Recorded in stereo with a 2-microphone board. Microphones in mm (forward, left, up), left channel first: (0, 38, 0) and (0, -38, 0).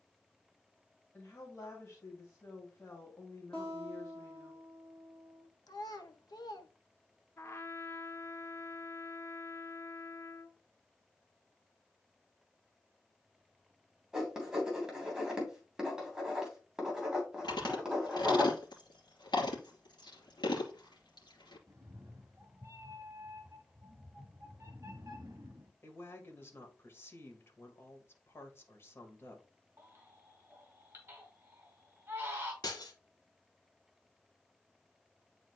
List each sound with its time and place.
1.1 s a woman speaking: 30° left (ahead or behind), 3 m
3.5 s a guitar: 10° left (ahead or behind), 4 m
5.7 s a child speaking: 60° left (ahead or behind), 1.2 m
7.4 s a trumpet: 35° left (ahead or behind), 0.7 m
14.1 s writing: 10° right (ahead or behind), 2.5 m
17.4 s chewing: 80° left, 2.5 m
21.7 s a cat meowing: 45° right (ahead or behind), 1.5 m
25.8 s a man speaking: 35° left (ahead or behind), 2 m
29.8 s a baby crying: 25° right (ahead or behind), 2.5 m
32.6 s breaking glass: 60° left (ahead or behind), 1.8 m